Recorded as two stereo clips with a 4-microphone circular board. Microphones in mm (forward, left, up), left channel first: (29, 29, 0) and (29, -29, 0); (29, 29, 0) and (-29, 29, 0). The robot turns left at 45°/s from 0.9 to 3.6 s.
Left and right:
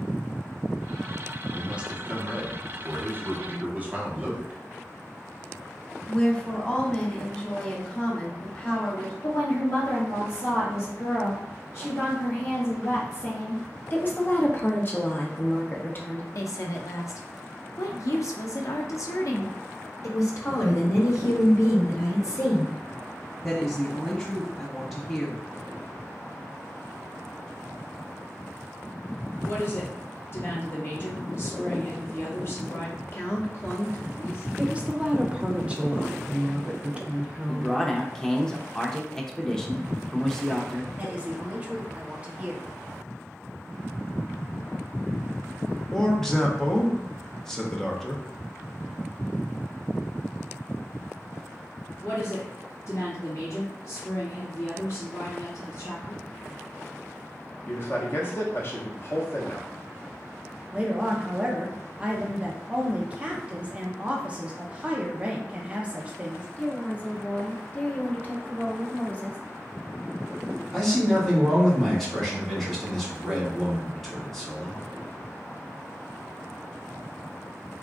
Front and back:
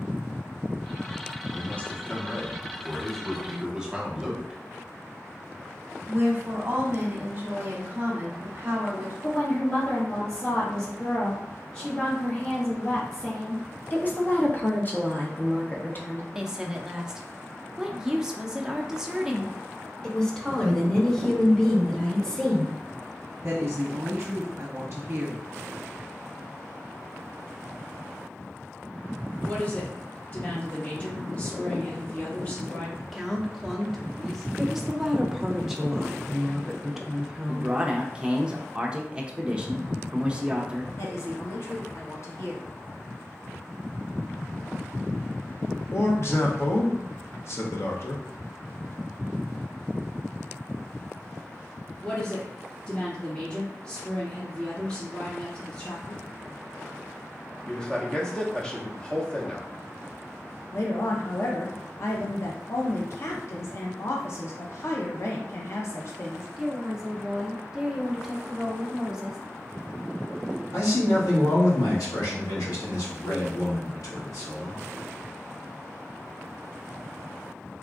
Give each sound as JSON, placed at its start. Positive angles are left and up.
{"t": 1.5, "sound": "a man speaking", "azimuth_deg": -25, "distance_m": 0.9}
{"t": 6.1, "sound": "a woman speaking", "azimuth_deg": 150, "distance_m": 1.1}
{"t": 9.2, "sound": "a woman speaking", "azimuth_deg": 60, "distance_m": 1.6}
{"t": 13.9, "sound": "a woman speaking", "azimuth_deg": 50, "distance_m": 1.0}
{"t": 16.4, "sound": "a woman speaking", "azimuth_deg": 100, "distance_m": 0.7}
{"t": 20.0, "sound": "a woman speaking", "azimuth_deg": 80, "distance_m": 1.1}
{"t": 23.4, "sound": "a woman speaking", "azimuth_deg": 170, "distance_m": 0.8}
{"t": 29.4, "sound": "a woman speaking", "azimuth_deg": 55, "distance_m": 1.5}
{"t": 33.0, "sound": "a woman speaking", "azimuth_deg": 90, "distance_m": 1.0}
{"t": 34.6, "sound": "a woman speaking", "azimuth_deg": -100, "distance_m": 0.6}
{"t": 37.5, "sound": "a man speaking", "azimuth_deg": 150, "distance_m": 0.5}
{"t": 41.0, "sound": "a woman speaking", "azimuth_deg": -25, "distance_m": 1.0}
{"t": 45.9, "sound": "a man speaking", "azimuth_deg": 10, "distance_m": 0.9}
{"t": 52.0, "sound": "a woman speaking", "azimuth_deg": 65, "distance_m": 1.8}
{"t": 57.7, "sound": "a man speaking", "azimuth_deg": 70, "distance_m": 1.0}
{"t": 60.7, "sound": "a woman speaking", "azimuth_deg": -25, "distance_m": 0.7}
{"t": 66.6, "sound": "a woman speaking", "azimuth_deg": 110, "distance_m": 0.7}
{"t": 70.7, "sound": "a man speaking", "azimuth_deg": 5, "distance_m": 1.9}